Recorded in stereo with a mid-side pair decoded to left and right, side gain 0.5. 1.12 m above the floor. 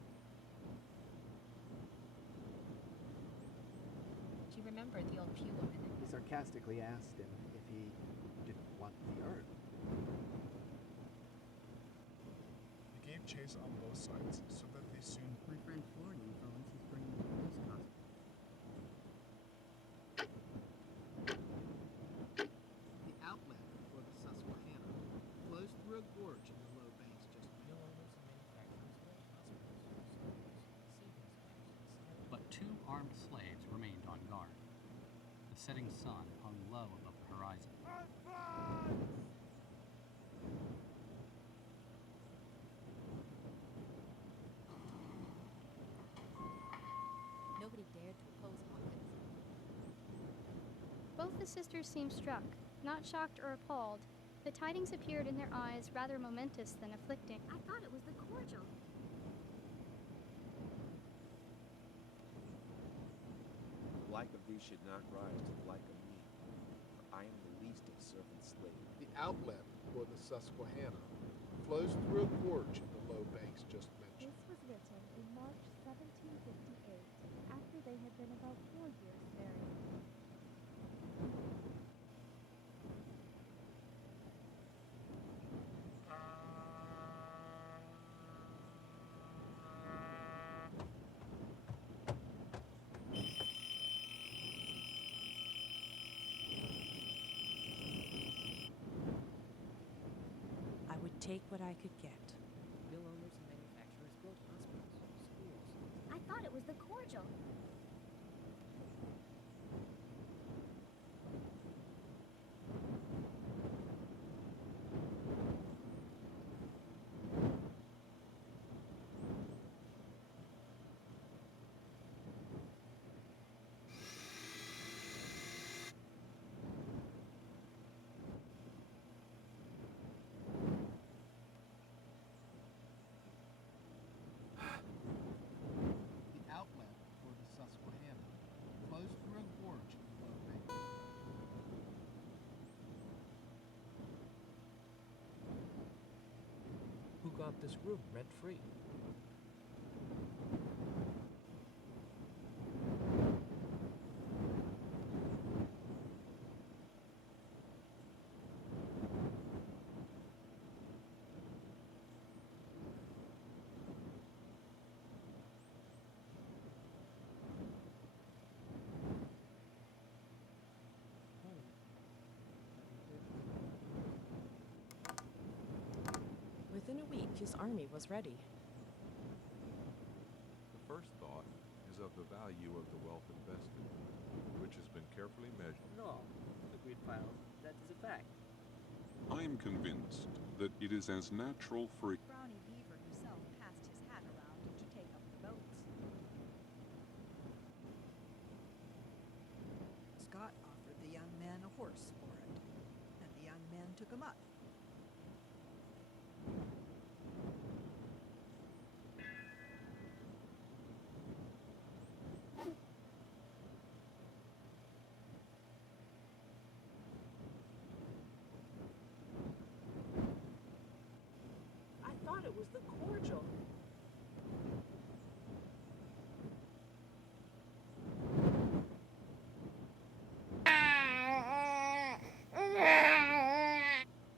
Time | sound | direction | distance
4.5 | a woman speaking | 55° left | ?
6.0 | a man speaking | 50° left | ?
12.9 | a man speaking | 40° left | ?
15.5 | a man speaking | 45° left | ?
20.2 | ticking | 30° left | ?
23.1 | a man speaking | 55° left | ?
27.6 | a man speaking | 65° left | ?
32.3 | a man speaking | 65° left | ?
37.8 | a shout | 55° left | ?
44.7 | a sliding door | 50° left | ?
47.6 | a woman speaking | 15° right | ?
51.2 | a woman speaking | 30° left | ?
57.5 | a woman speaking | 55° left | ?
64.0 | a man speaking | 70° left | ?
69.0 | a man speaking | 25° left | ?
74.2 | a woman speaking | 60° right | ?
86.0 | a trumpet | 50° left | ?
90.8 | running footsteps | 50° left | ?
93.1 | a phone ringing | 40° left | ?
100.9 | a woman speaking | 20° left | ?
102.9 | a man speaking | 30° left | ?
106.1 | a woman speaking | 45° left | ?
123.9 | a blender | 25° left | ?
134.6 | a gasp | 70° right | ?
136.3 | a man speaking | 50° left | ?
140.7 | a guitar | 40° left | ?
147.2 | a woman speaking | 40° left | ?
171.4 | a man speaking | 60° left | ?
174.9 | tapping | 60° left | ?
176.7 | a woman speaking | 25° left | ?
180.7 | a man speaking | 45° left | ?
185.9 | a man speaking | 60° left | ?
189.3 | a man speaking | 30° left | ?
192.3 | a woman speaking | 25° left | ?
200.2 | a woman speaking | 10° left | ?
209.2 | a bell | 55° left | ?
212.5 | a whoosh | 20° left | ?
222.0 | a woman speaking | 65° left | ?
230.7 | a baby crying | 35° right | ?